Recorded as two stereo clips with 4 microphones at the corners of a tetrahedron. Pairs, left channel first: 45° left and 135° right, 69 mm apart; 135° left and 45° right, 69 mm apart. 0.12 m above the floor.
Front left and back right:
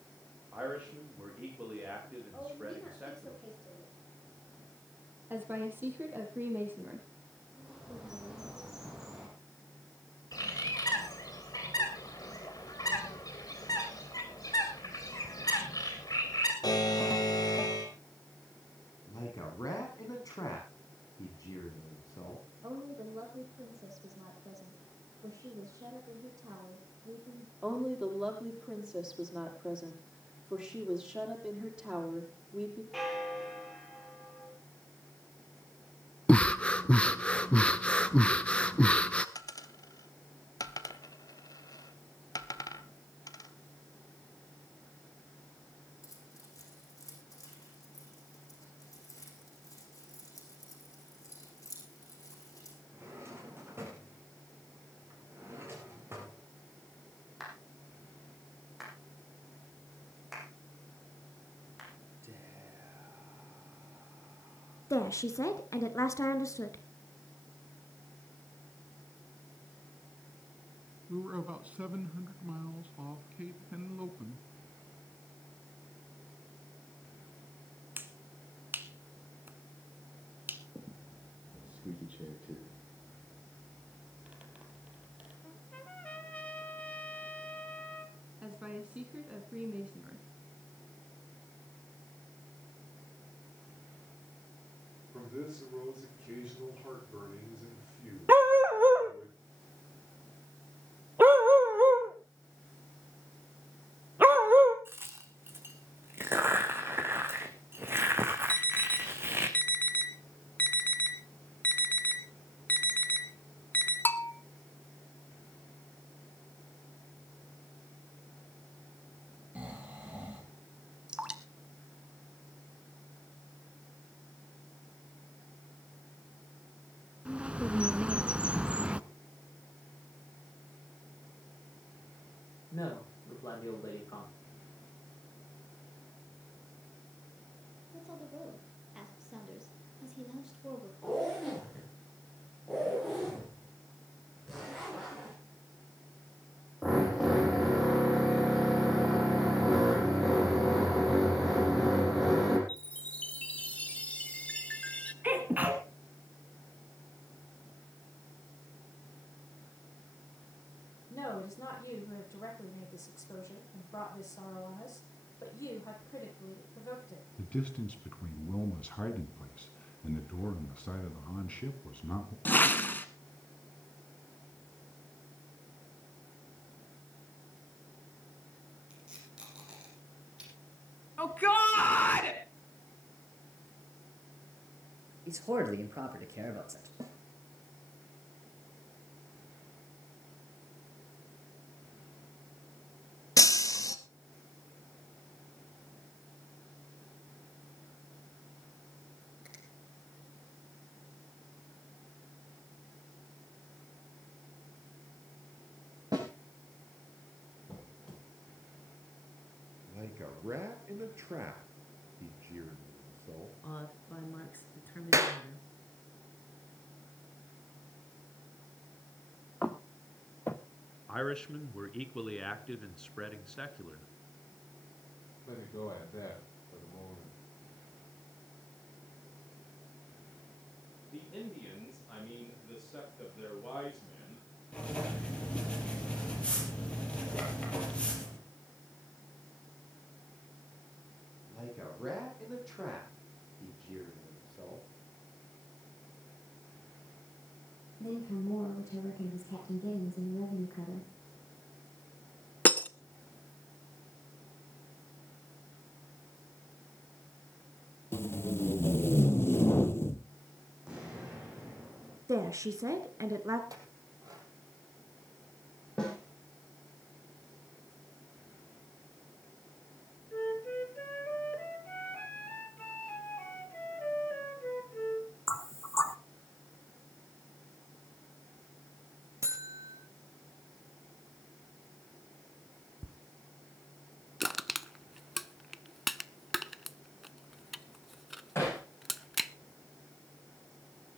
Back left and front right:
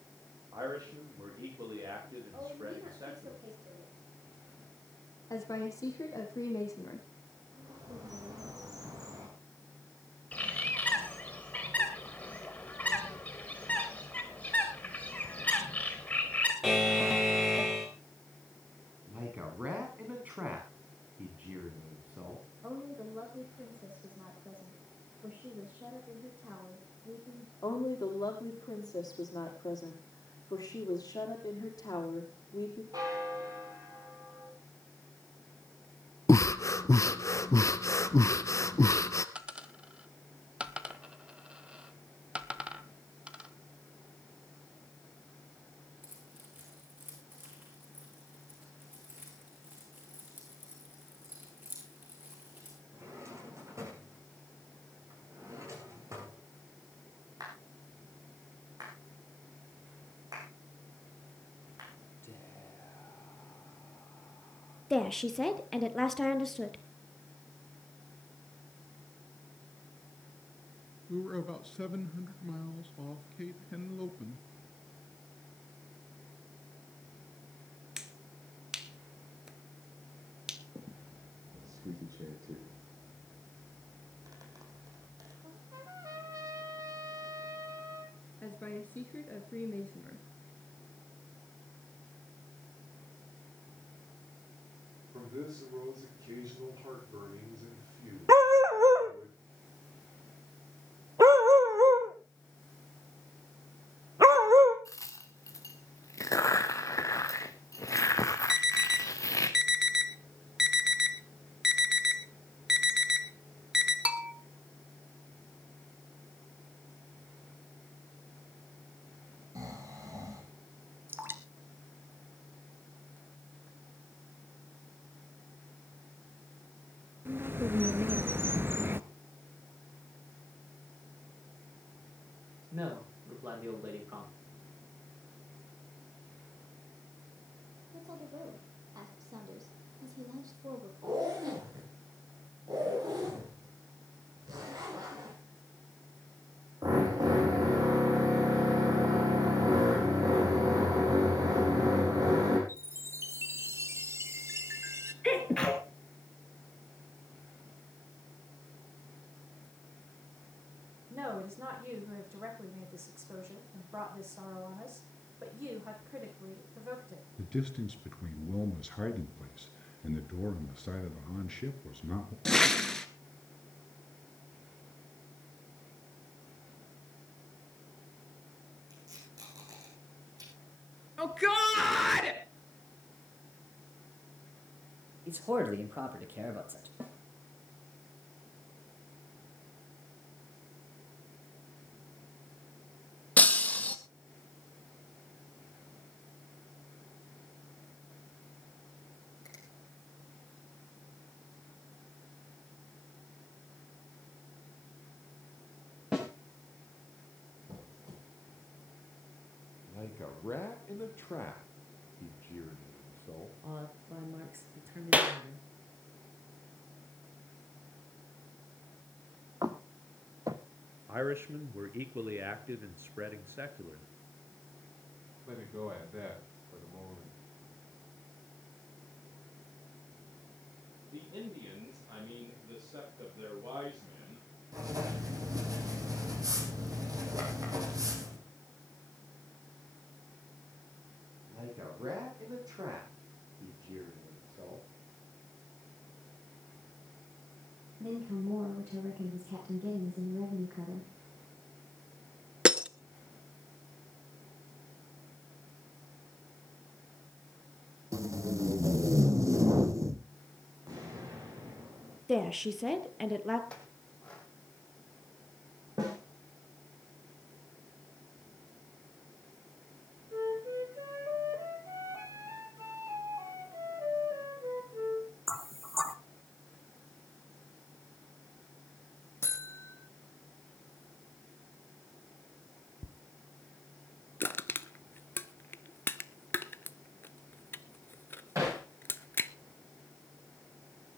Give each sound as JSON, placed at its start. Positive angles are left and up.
{"t": 0.5, "sound": "a man speaking", "azimuth_deg": -65, "distance_m": 8.5}
{"t": 2.3, "sound": "a woman speaking", "azimuth_deg": -40, "distance_m": 7.0}
{"t": 5.3, "sound": "a woman speaking", "azimuth_deg": 165, "distance_m": 4.5}
{"t": 7.5, "sound": "a bird", "azimuth_deg": -55, "distance_m": 5.5}
{"t": 10.3, "sound": "a bird", "azimuth_deg": 70, "distance_m": 3.5}
{"t": 16.6, "sound": "a buzzer", "azimuth_deg": 40, "distance_m": 2.5}
{"t": 19.1, "sound": "a man speaking", "azimuth_deg": 20, "distance_m": 7.0}
{"t": 22.6, "sound": "a woman speaking", "azimuth_deg": -110, "distance_m": 7.5}
{"t": 27.6, "sound": "a woman speaking", "azimuth_deg": 150, "distance_m": 6.0}
{"t": 32.9, "sound": "a bell", "azimuth_deg": -45, "distance_m": 4.0}
{"t": 36.3, "sound": "breathing", "azimuth_deg": 115, "distance_m": 0.8}
{"t": 39.4, "sound": "a dropped coin", "azimuth_deg": 30, "distance_m": 0.9}
{"t": 46.0, "sound": "keys jangling", "azimuth_deg": 15, "distance_m": 6.5}
{"t": 52.9, "sound": "a drawer", "azimuth_deg": -85, "distance_m": 6.5}
{"t": 57.4, "sound": "a clap", "azimuth_deg": -50, "distance_m": 7.5}
{"t": 62.2, "sound": "whispering", "azimuth_deg": 180, "distance_m": 3.5}
{"t": 64.9, "sound": "a woman speaking", "azimuth_deg": 50, "distance_m": 1.8}
{"t": 71.1, "sound": "a man speaking", "azimuth_deg": -155, "distance_m": 1.2}
{"t": 78.0, "sound": "a finger snap", "azimuth_deg": -120, "distance_m": 1.2}
{"t": 80.8, "sound": "a squeak", "azimuth_deg": -65, "distance_m": 3.0}
{"t": 85.4, "sound": "a trumpet", "azimuth_deg": -25, "distance_m": 2.0}
{"t": 88.4, "sound": "a woman speaking", "azimuth_deg": 170, "distance_m": 1.9}
{"t": 95.1, "sound": "a man speaking", "azimuth_deg": -60, "distance_m": 9.5}
{"t": 98.3, "sound": "a dog barking", "azimuth_deg": -75, "distance_m": 1.5}
{"t": 104.8, "sound": "a crack", "azimuth_deg": 170, "distance_m": 1.8}
{"t": 108.5, "sound": "an alarm", "azimuth_deg": 25, "distance_m": 2.0}
{"t": 114.0, "sound": "a bell", "azimuth_deg": 10, "distance_m": 1.1}
{"t": 119.5, "sound": "snoring", "azimuth_deg": -70, "distance_m": 4.0}
{"t": 121.1, "sound": "dripping", "azimuth_deg": -70, "distance_m": 1.4}
{"t": 127.2, "sound": "a bird", "azimuth_deg": -75, "distance_m": 0.6}
{"t": 132.7, "sound": "a man speaking", "azimuth_deg": 0, "distance_m": 8.5}
{"t": 137.9, "sound": "a woman speaking", "azimuth_deg": -55, "distance_m": 3.0}
{"t": 141.0, "sound": "a zipper", "azimuth_deg": -40, "distance_m": 8.5}
{"t": 146.8, "sound": "a drill", "azimuth_deg": -45, "distance_m": 6.0}
{"t": 152.7, "sound": "a chime", "azimuth_deg": -20, "distance_m": 0.8}
{"t": 155.2, "sound": "a sneeze", "azimuth_deg": -165, "distance_m": 1.6}
{"t": 161.1, "sound": "a woman speaking", "azimuth_deg": 5, "distance_m": 6.0}
{"t": 167.4, "sound": "a man speaking", "azimuth_deg": 75, "distance_m": 1.7}
{"t": 172.4, "sound": "a whoosh", "azimuth_deg": 60, "distance_m": 1.2}
{"t": 178.9, "sound": "tape being pulled", "azimuth_deg": -60, "distance_m": 7.5}
{"t": 181.2, "sound": "a shout", "azimuth_deg": 45, "distance_m": 1.2}
{"t": 185.3, "sound": "a man speaking", "azimuth_deg": -100, "distance_m": 3.0}
{"t": 187.0, "sound": "a snare drum", "azimuth_deg": -105, "distance_m": 2.0}
{"t": 193.4, "sound": "breaking glass", "azimuth_deg": 70, "distance_m": 1.1}
{"t": 199.4, "sound": "a finger snap", "azimuth_deg": 150, "distance_m": 5.0}
{"t": 206.1, "sound": "a snare drum", "azimuth_deg": -125, "distance_m": 7.5}
{"t": 207.7, "sound": "a squeak", "azimuth_deg": -35, "distance_m": 7.5}
{"t": 209.9, "sound": "a man speaking", "azimuth_deg": -175, "distance_m": 2.5}
{"t": 213.6, "sound": "a woman speaking", "azimuth_deg": -5, "distance_m": 1.9}
{"t": 215.1, "sound": "a clap", "azimuth_deg": -110, "distance_m": 2.0}
{"t": 219.6, "sound": "footsteps", "azimuth_deg": -25, "distance_m": 1.7}
{"t": 221.1, "sound": "a man speaking", "azimuth_deg": -30, "distance_m": 1.4}
{"t": 225.5, "sound": "a man speaking", "azimuth_deg": 10, "distance_m": 5.5}
{"t": 231.1, "sound": "a man speaking", "azimuth_deg": -40, "distance_m": 10.0}
{"t": 234.7, "sound": "writing", "azimuth_deg": -25, "distance_m": 5.0}
{"t": 241.5, "sound": "a man speaking", "azimuth_deg": -45, "distance_m": 6.0}
{"t": 248.0, "sound": "a woman speaking", "azimuth_deg": 0, "distance_m": 8.0}
{"t": 252.7, "sound": "breaking glass", "azimuth_deg": 15, "distance_m": 0.7}
{"t": 258.1, "sound": "tape being pulled", "azimuth_deg": -10, "distance_m": 0.7}
{"t": 260.9, "sound": "an explosion", "azimuth_deg": -60, "distance_m": 6.0}
{"t": 262.3, "sound": "a woman speaking", "azimuth_deg": -130, "distance_m": 2.0}
{"t": 263.7, "sound": "a clink", "azimuth_deg": -150, "distance_m": 3.5}
{"t": 266.0, "sound": "a snare drum", "azimuth_deg": -35, "distance_m": 6.5}
{"t": 270.3, "sound": "a flute", "azimuth_deg": -20, "distance_m": 2.0}
{"t": 275.5, "sound": "knocking", "azimuth_deg": 45, "distance_m": 1.6}
{"t": 279.4, "sound": "a buzzer", "azimuth_deg": -175, "distance_m": 3.5}
{"t": 283.0, "sound": "a squeak", "azimuth_deg": -65, "distance_m": 0.5}
{"t": 284.4, "sound": "crushing", "azimuth_deg": 135, "distance_m": 0.6}
{"t": 288.6, "sound": "hammering", "azimuth_deg": -5, "distance_m": 8.5}